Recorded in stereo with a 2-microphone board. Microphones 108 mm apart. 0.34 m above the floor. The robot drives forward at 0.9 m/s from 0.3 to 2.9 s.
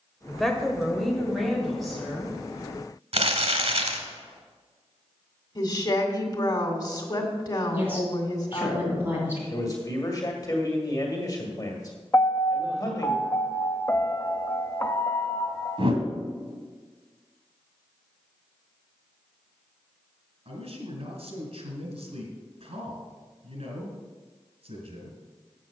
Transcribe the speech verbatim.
Rebecca Rowena Randall, sir. His shaggy brows swept down yes, over his eyes. There was feverish activity in the ammunition plant, and the hunting... I wish you were not so tremendously calm, you know, said Joe.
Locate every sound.
0.3 s a woman speaking: centre (ahead or behind), 1.0 m
3.1 s crumpling: 75° right (ahead or behind), 1.4 m
5.5 s a woman speaking: 40° left (ahead or behind), 1.9 m
7.7 s a woman speaking: 20° right (ahead or behind), 2.5 m
9.5 s a man speaking: 35° left (ahead or behind), 1.7 m
12.1 s a piano: 25° left (ahead or behind), 0.6 m
15.8 s a whoosh: 65° right (ahead or behind), 1.9 m
20.4 s a man speaking: 70° right (ahead or behind), 3.5 m